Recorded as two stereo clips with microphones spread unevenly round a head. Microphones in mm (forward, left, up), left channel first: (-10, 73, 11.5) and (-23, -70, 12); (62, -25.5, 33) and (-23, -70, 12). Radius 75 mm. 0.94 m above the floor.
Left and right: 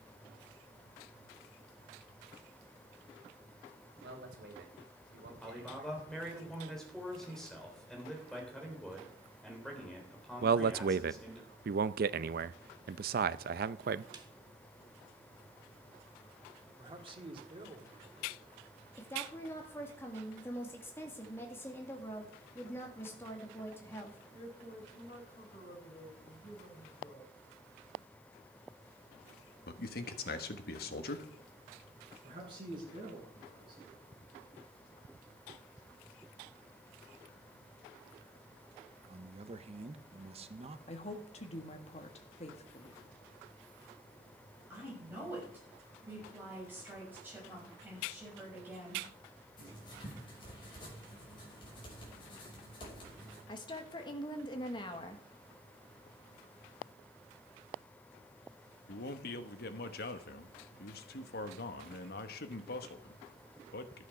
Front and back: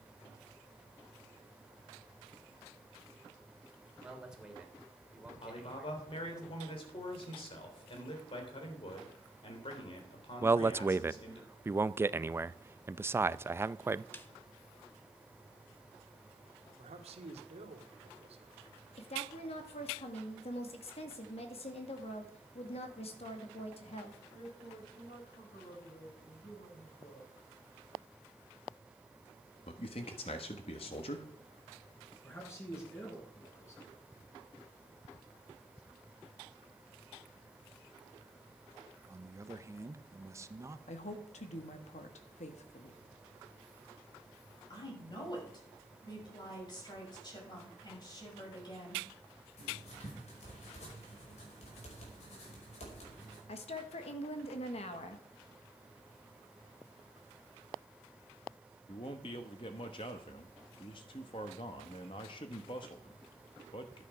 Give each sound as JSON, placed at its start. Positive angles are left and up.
{"t": 4.0, "sound": "a man speaking", "azimuth_deg": -70, "distance_m": 3.5}
{"t": 5.4, "sound": "a man speaking", "azimuth_deg": 0, "distance_m": 3.5}
{"t": 10.4, "sound": "a man speaking", "azimuth_deg": -95, "distance_m": 0.6}
{"t": 14.1, "sound": "a snare drum", "azimuth_deg": -35, "distance_m": 1.1}
{"t": 16.8, "sound": "a man speaking", "azimuth_deg": -150, "distance_m": 1.9}
{"t": 19.0, "sound": "a woman speaking", "azimuth_deg": 10, "distance_m": 2.0}
{"t": 24.3, "sound": "a man speaking", "azimuth_deg": 35, "distance_m": 5.5}
{"t": 29.7, "sound": "a man speaking", "azimuth_deg": 75, "distance_m": 1.3}
{"t": 32.2, "sound": "a man speaking", "azimuth_deg": -35, "distance_m": 9.5}
{"t": 39.1, "sound": "a man speaking", "azimuth_deg": -125, "distance_m": 1.0}
{"t": 40.9, "sound": "a woman speaking", "azimuth_deg": 35, "distance_m": 1.4}
{"t": 44.7, "sound": "a woman speaking", "azimuth_deg": -15, "distance_m": 6.5}
{"t": 49.6, "sound": "writing", "azimuth_deg": 25, "distance_m": 5.5}
{"t": 53.5, "sound": "a woman speaking", "azimuth_deg": 30, "distance_m": 1.5}
{"t": 58.9, "sound": "a man speaking", "azimuth_deg": 80, "distance_m": 1.1}